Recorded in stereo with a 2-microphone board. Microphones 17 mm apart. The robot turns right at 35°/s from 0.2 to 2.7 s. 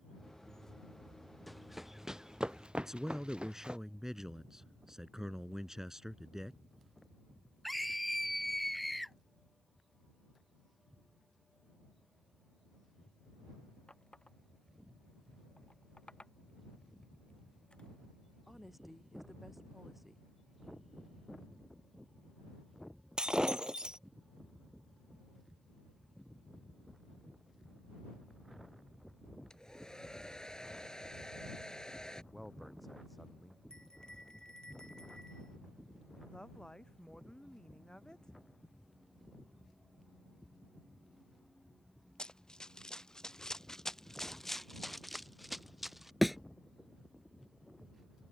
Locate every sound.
1.5 s running footsteps: centre (ahead or behind); by 3.8 s 55° right (ahead or behind)
2.8 s a man speaking: 30° right (ahead or behind)
7.6 s a scream: 5° left (ahead or behind)
13.9 s a running tap: 70° left (ahead or behind)
18.5 s a woman speaking: 10° right (ahead or behind)
23.2 s breaking glass: 55° right (ahead or behind)
29.5 s a hair dryer: 40° left (ahead or behind)
32.3 s a man speaking: 5° left (ahead or behind)
33.7 s a bell: 50° left (ahead or behind)
36.3 s a woman speaking: 55° left (ahead or behind)
42.2 s running footsteps: 55° left (ahead or behind); by 46.1 s 10° right (ahead or behind)
46.2 s a thud: 10° right (ahead or behind)